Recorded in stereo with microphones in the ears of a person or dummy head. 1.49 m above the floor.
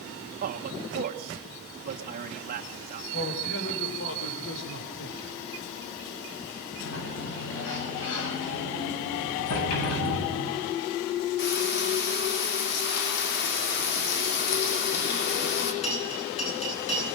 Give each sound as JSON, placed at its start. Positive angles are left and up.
{"t": 0.4, "sound": "a man speaking", "side_deg": -45, "distance_m": 1.3}
{"t": 3.1, "sound": "a man speaking", "side_deg": 65, "distance_m": 5.0}
{"t": 6.8, "sound": "a sliding door", "side_deg": 65, "distance_m": 8.0}
{"t": 11.4, "sound": "frying", "side_deg": 55, "distance_m": 3.0}
{"t": 15.8, "sound": "a bell", "side_deg": 30, "distance_m": 9.5}